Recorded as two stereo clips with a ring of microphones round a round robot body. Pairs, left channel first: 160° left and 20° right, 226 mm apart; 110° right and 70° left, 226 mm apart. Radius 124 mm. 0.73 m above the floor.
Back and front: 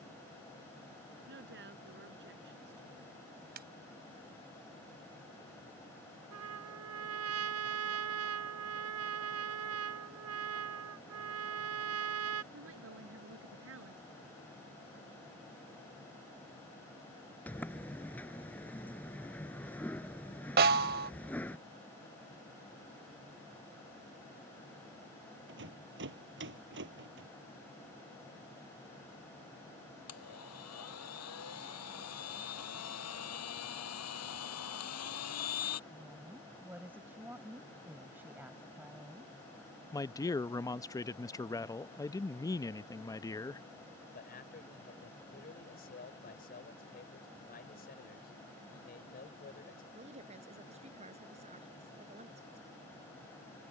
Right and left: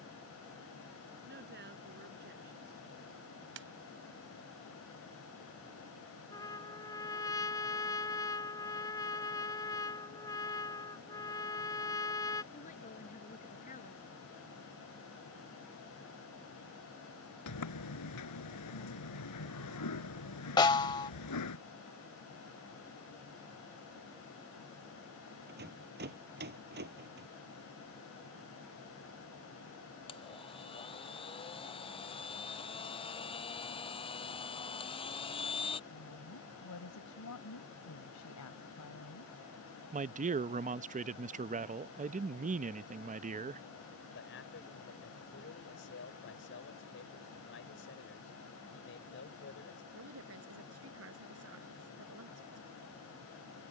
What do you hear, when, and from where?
1.3 s a woman speaking: 20° left
3.6 s a ringtone: 30° left
6.3 s a trumpet: 40° right
12.5 s a woman speaking: 55° right
17.5 s a sliding door: 120° right
20.6 s a snare drum: 50° right
25.5 s a rattle: 20° left
30.1 s a blender: straight behind
35.9 s a woman speaking: 105° right
39.9 s a man speaking: 90° left
44.1 s a man speaking: 150° right
49.9 s a woman speaking: 40° left